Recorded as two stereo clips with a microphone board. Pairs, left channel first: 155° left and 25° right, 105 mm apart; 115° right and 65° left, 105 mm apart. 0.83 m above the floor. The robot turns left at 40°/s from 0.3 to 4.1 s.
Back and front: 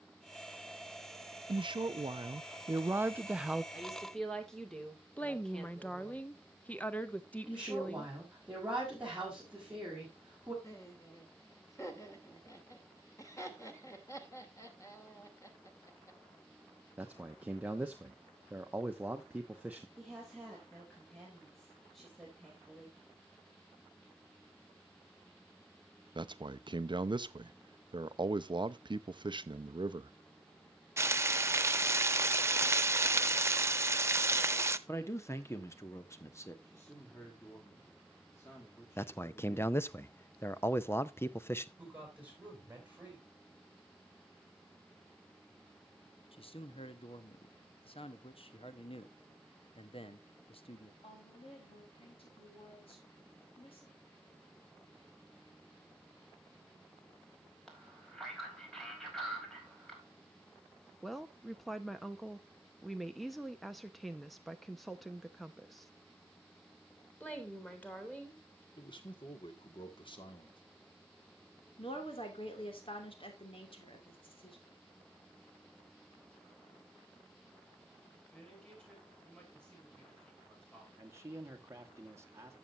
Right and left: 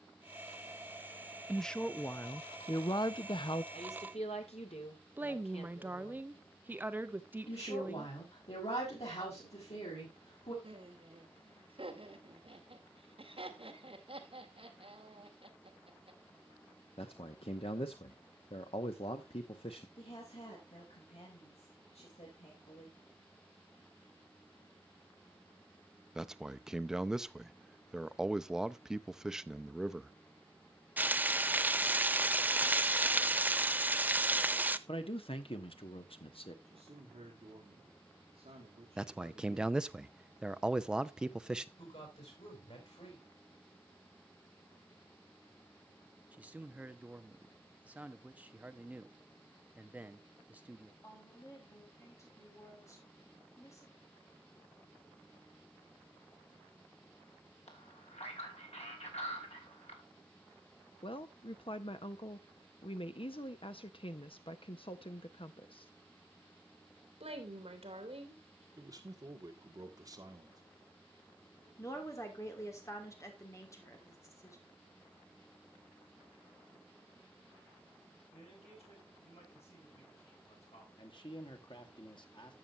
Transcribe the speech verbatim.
In a short while, they arrived at the house. I used to feel like you do. Blame you, my darling, he uttered with deep feeling. In a short while, they arrived at the house of the fairy. That's why it came down this way. There are always a lot of people fishing. He has had no companions, she said painfully. That's why it came down this way. There are always a lot of people fishing in the river. But I do thank you, Mister Wildsmith said. That's why it came down this way. There are always a lot of people fishing. Who got this room rent free? She soon heard a door move, the sound of which she hardly knew. And then, the studio. I never wanted the words missing. Well, replied my uncle, we may easily ascertain this by consulting the compass. Blame you, my darling. It was Smith Oldwick who broke the silence. Nor was I greatly astonished at the nature of his decision. And in the future, you might consider me. And she and her craftiness asked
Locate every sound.
1.5 s a woman speaking: 25° right, 0.5 m; by 3.6 s 110° right, 0.5 m
3.7 s a woman speaking: 105° right, 2.5 m; by 6.2 s 120° right, 2.5 m
5.2 s a woman speaking: 105° left, 0.7 m
7.5 s a woman speaking: 105° right, 6 m
10.6 s laughter: 100° left, 2 m
17.0 s a man speaking: 95° right, 0.8 m
20.0 s a woman speaking: 115° right, 4 m
26.1 s a man speaking: 15° right, 0.5 m
31.0 s frying: 10° left, 0.5 m
34.9 s a man speaking: 140° right, 1.2 m
36.6 s a man speaking: 95° left, 2.5 m
39.0 s a man speaking: 140° left, 0.5 m
41.8 s a woman speaking: 100° right, 7 m
46.3 s a man speaking: 140° left, 1.0 m
51.0 s a woman speaking: 175° right, 5.5 m
57.7 s a man speaking: 115° right, 4.5 m
61.0 s a woman speaking: 115° right, 0.6 m
67.2 s a woman speaking: 80° left, 2.5 m
68.8 s a man speaking: 120° left, 1.9 m
71.8 s a woman speaking: 170° right, 2.5 m
78.3 s a man speaking: 125° right, 7.5 m
81.0 s a man speaking: 80° right, 1.6 m